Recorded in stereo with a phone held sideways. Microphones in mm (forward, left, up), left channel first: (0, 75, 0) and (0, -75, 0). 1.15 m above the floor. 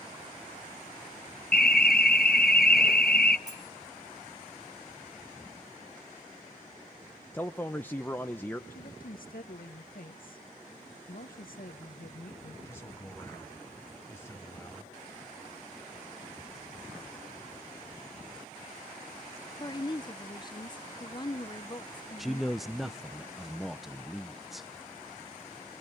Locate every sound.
1.5 s an alarm: 85° left, 0.7 m
3.5 s cutlery clinking: 50° left (ahead or behind), 1.7 m
7.3 s a man speaking: 10° left (ahead or behind), 0.8 m
8.7 s a woman speaking: 70° left (ahead or behind), 1.6 m
12.7 s a man speaking: 15° left (ahead or behind), 5.5 m
19.6 s a woman speaking: 30° left (ahead or behind), 0.5 m
22.2 s a man speaking: centre (ahead or behind), 0.6 m